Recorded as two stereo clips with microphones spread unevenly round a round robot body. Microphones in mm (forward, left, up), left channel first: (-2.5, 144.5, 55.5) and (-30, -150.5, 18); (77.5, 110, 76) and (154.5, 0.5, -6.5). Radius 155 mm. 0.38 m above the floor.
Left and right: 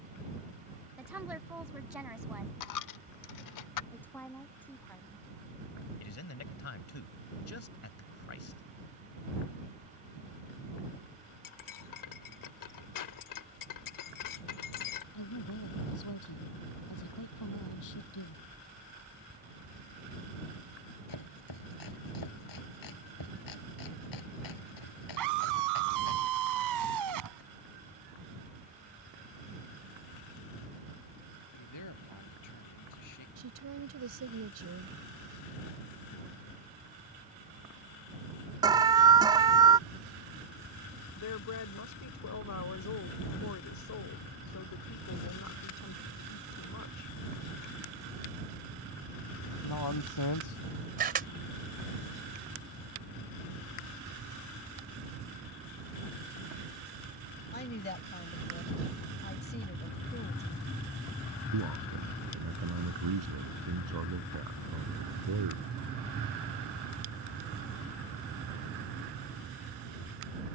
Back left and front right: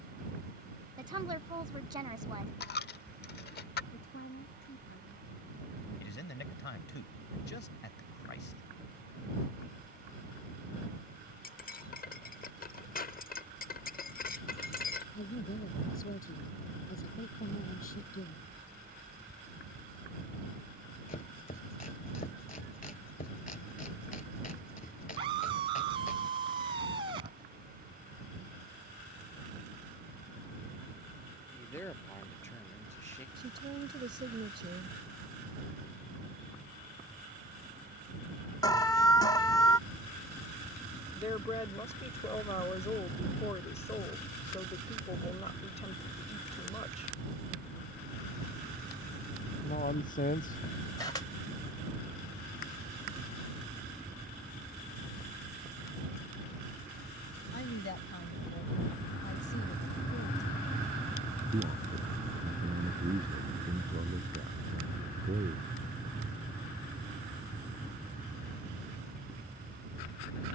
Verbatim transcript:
The tumbler fulls were generous ones. The twilight tea party. It is in the nick of time, too. Just at the price drop. I will go, I swear to you, as a faithful man should do. He thereupon determined to shake. She turned to the signature. Their bread must be twelve hours old before it is sold, so the people will not be tempted to eat too much. Nonsense. I knew that kind of bread. I'd seen it in print.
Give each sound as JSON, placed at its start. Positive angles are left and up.
{"t": 1.0, "sound": "a woman speaking", "azimuth_deg": -10}
{"t": 2.6, "sound": "a dropped coin", "azimuth_deg": 100}
{"t": 3.9, "sound": "a woman speaking", "azimuth_deg": 170}
{"t": 6.0, "sound": "a man speaking", "azimuth_deg": 125}
{"t": 11.4, "sound": "cutlery clinking", "azimuth_deg": 90}
{"t": 15.1, "sound": "a woman speaking", "azimuth_deg": 110}
{"t": 21.1, "sound": "chopping", "azimuth_deg": 100}
{"t": 25.2, "sound": "a scream", "azimuth_deg": -95}
{"t": 31.5, "sound": "a man speaking", "azimuth_deg": 55}
{"t": 33.4, "sound": "a woman speaking", "azimuth_deg": -70}
{"t": 38.6, "sound": "an alarm", "azimuth_deg": -120}
{"t": 41.1, "sound": "a woman speaking", "azimuth_deg": 65}
{"t": 49.6, "sound": "a man speaking", "azimuth_deg": 110}
{"t": 51.0, "sound": "a camera shutter", "azimuth_deg": -145}
{"t": 57.5, "sound": "a woman speaking", "azimuth_deg": 145}
{"t": 61.5, "sound": "a man speaking", "azimuth_deg": -110}